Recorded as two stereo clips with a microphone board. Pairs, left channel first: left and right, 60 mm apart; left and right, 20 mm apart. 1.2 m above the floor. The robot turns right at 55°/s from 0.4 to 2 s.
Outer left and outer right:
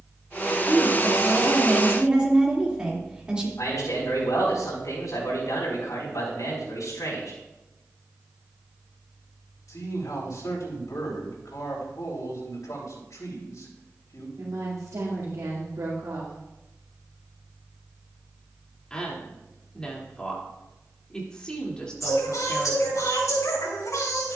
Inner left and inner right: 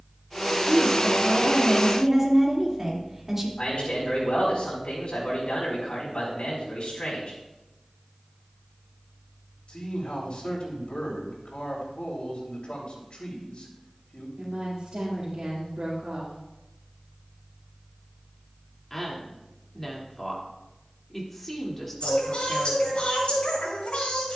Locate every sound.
0.7 s a woman speaking: 125° left, 2.5 m; by 3.5 s 165° right, 2.5 m
3.6 s a man speaking: 80° left, 4.5 m
9.7 s a man speaking: 80° left, 3 m
14.4 s a woman speaking: 75° right (ahead or behind), 2.5 m
18.9 s a woman speaking: 15° left (ahead or behind), 2.5 m
22.0 s singing: 80° left, 4 m